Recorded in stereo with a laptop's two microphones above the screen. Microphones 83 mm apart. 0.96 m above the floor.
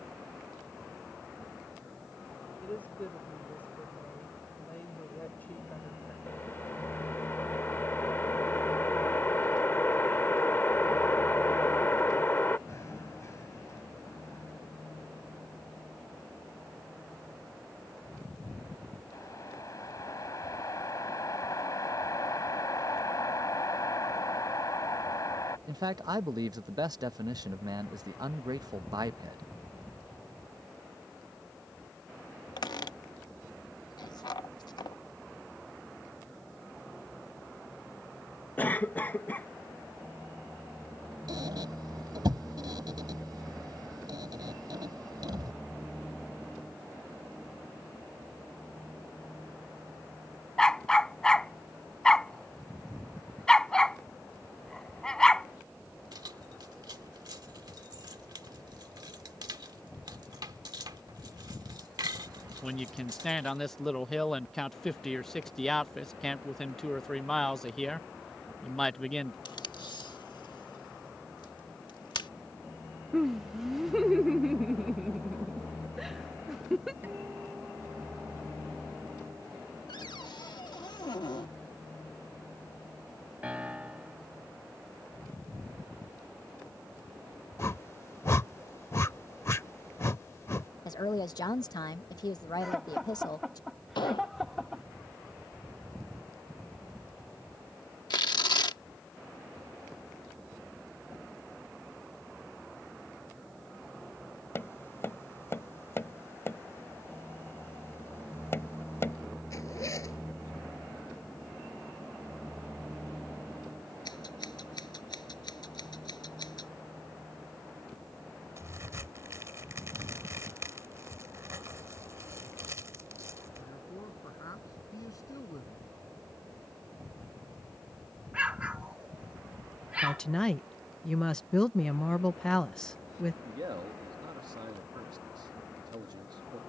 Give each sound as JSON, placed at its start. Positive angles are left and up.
{"t": 2.6, "sound": "a woman speaking", "side_deg": 25}
{"t": 6.3, "sound": "a whoosh", "side_deg": 30}
{"t": 12.7, "sound": "knocking", "side_deg": 40}
{"t": 19.1, "sound": "a whoosh", "side_deg": 50}
{"t": 25.7, "sound": "a man speaking", "side_deg": -60}
{"t": 32.6, "sound": "a squeak", "side_deg": 65}
{"t": 38.6, "sound": "a cough", "side_deg": 25}
{"t": 41.3, "sound": "a squeak", "side_deg": -65}
{"t": 50.6, "sound": "a dog barking", "side_deg": 10}
{"t": 56.1, "sound": "keys jangling", "side_deg": -65}
{"t": 62.6, "sound": "a man speaking", "side_deg": 5}
{"t": 69.5, "sound": "tape being pulled", "side_deg": 80}
{"t": 73.1, "sound": "laughter", "side_deg": -5}
{"t": 77.0, "sound": "a guitar", "side_deg": -25}
{"t": 79.9, "sound": "a cupboard door", "side_deg": 70}
{"t": 83.4, "sound": "a piano", "side_deg": -20}
{"t": 87.6, "sound": "a whoosh", "side_deg": 40}
{"t": 90.8, "sound": "a woman speaking", "side_deg": 60}
{"t": 92.6, "sound": "laughter", "side_deg": -5}
{"t": 94.0, "sound": "a gunshot", "side_deg": 85}
{"t": 98.1, "sound": "tearing paper", "side_deg": 70}
{"t": 104.5, "sound": "tapping", "side_deg": 35}
{"t": 109.5, "sound": "a zipper", "side_deg": 45}
{"t": 114.0, "sound": "scissors", "side_deg": 70}
{"t": 118.6, "sound": "a crack", "side_deg": -35}
{"t": 123.6, "sound": "a man speaking", "side_deg": 50}
{"t": 128.3, "sound": "an explosion", "side_deg": -15}
{"t": 130.0, "sound": "a woman speaking", "side_deg": 10}
{"t": 133.4, "sound": "a man speaking", "side_deg": -70}